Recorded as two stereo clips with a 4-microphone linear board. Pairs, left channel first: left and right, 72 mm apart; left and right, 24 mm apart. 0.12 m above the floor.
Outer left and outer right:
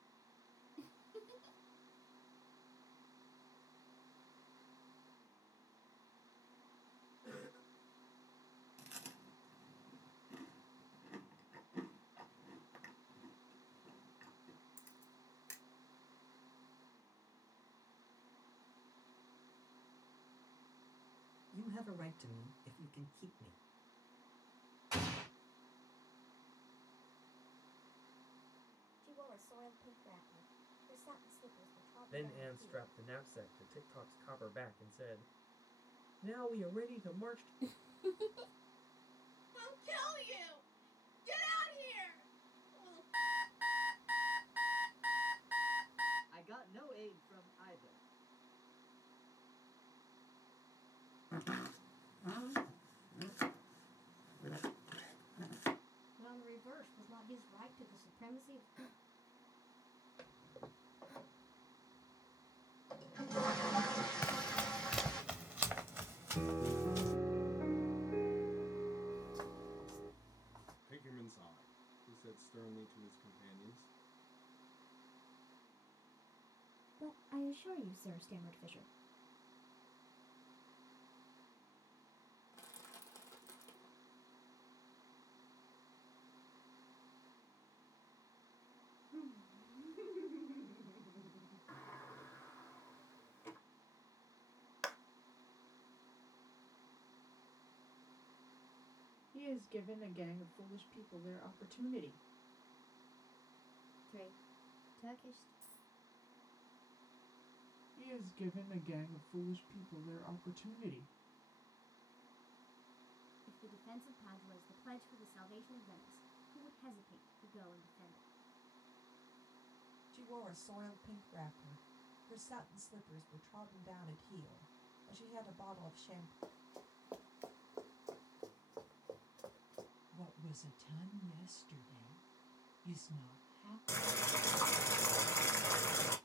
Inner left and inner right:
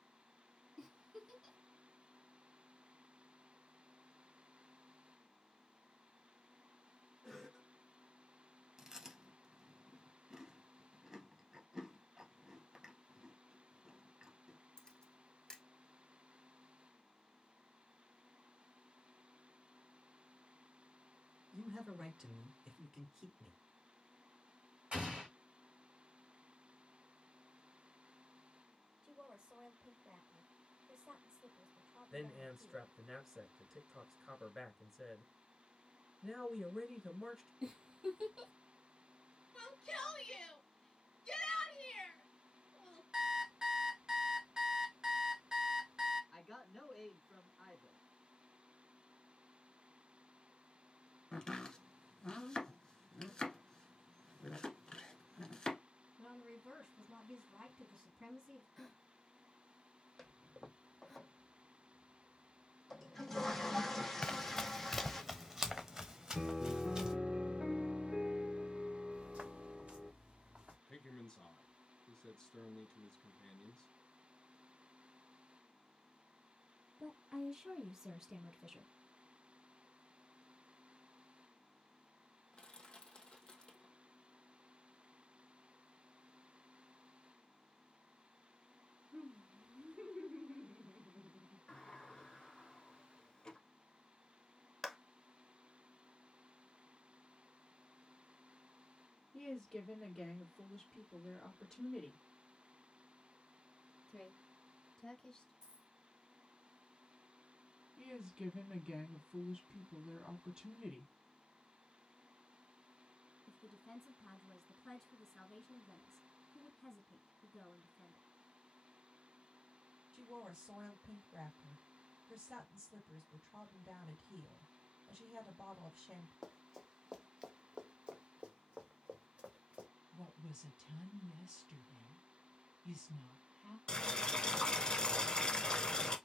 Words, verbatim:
You have a right to me if you can keep me. She wore a soiled pink wrapper. Her satin slippers were trodden. Then Anne strapped the knapsack to Tick-Tock's copper back and said, "Now we are ready to march to..." I'll kill you! Get out here! Oh. I got no aid from either. But on the reverse, was not his right to the supremacy of... Take him inside, he said sternly to his companions. But I assure you, sir, stammered Fisher. He has given a gang of foolish people their opportunity. Three. Turkish. He has given a gang of foolish people their opportunity. If the defense of Padua is the pledge for the salvation of Venice, who would hesitate to go and defend it? She wore a soiled pink wrapper. Her satin slippers were trodden down at heel, and she had a bottle of champagne. What was a ton yesterday is not happening.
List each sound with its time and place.
0.8 s a giggle: 20° right (ahead or behind), 1.9 m
7.2 s a cough: 5° left (ahead or behind), 1.2 m
8.8 s chewing: 30° right (ahead or behind), 1.4 m
14.8 s a camera shutter: 35° left (ahead or behind), 0.8 m
21.5 s a man speaking: 35° right (ahead or behind), 1.5 m
24.9 s an explosion: 70° right (ahead or behind), 2.5 m
29.0 s a woman speaking: 55° right (ahead or behind), 2.5 m
32.1 s a man speaking: 20° right (ahead or behind), 1.2 m
37.6 s a giggle: 40° right (ahead or behind), 1.8 m
39.5 s a shout: 40° left (ahead or behind), 2.0 m
43.1 s an alarm clock: 25° right (ahead or behind), 0.6 m
46.3 s a man speaking: 5° right (ahead or behind), 1.4 m
51.3 s chopping: 30° left (ahead or behind), 1.3 m
56.2 s a woman speaking: 55° right (ahead or behind), 3 m
58.8 s a gasp: centre (ahead or behind), 0.5 m
60.2 s a toilet flushing: 10° left (ahead or behind), 0.9 m
64.2 s running footsteps: 40° left (ahead or behind), 0.5 m; by 67.1 s 45° right (ahead or behind), 1.5 m
66.3 s a piano: 35° right (ahead or behind), 0.8 m
69.1 s footsteps: 80° right, 0.6 m; by 70.8 s 75° right (ahead or behind), 1.5 m
70.9 s a man speaking: 35° left (ahead or behind), 1.6 m
77.0 s a woman speaking: 30° right (ahead or behind), 1.8 m
82.5 s crushing: 45° left (ahead or behind), 1.3 m
89.1 s laughter: 45° right (ahead or behind), 2 m
91.7 s a sliding door: 30° left (ahead or behind), 1.3 m
94.8 s a clap: 5° right (ahead or behind), 0.9 m
99.3 s a woman speaking: 20° left (ahead or behind), 1.6 m
104.1 s a woman speaking: 20° left (ahead or behind), 1.1 m
105.6 s a dropped coin: 45° right (ahead or behind), 1.9 m
108.0 s a woman speaking: 45° right (ahead or behind), 2.5 m
113.5 s a woman speaking: 10° left (ahead or behind), 1.2 m
120.1 s a woman speaking: 55° right (ahead or behind), 3 m
126.4 s running footsteps: 5° left (ahead or behind), 1.0 m; by 129.9 s 85° right, 1.7 m
130.1 s a woman speaking: 45° right (ahead or behind), 3 m
133.9 s boiling: 40° left (ahead or behind), 0.9 m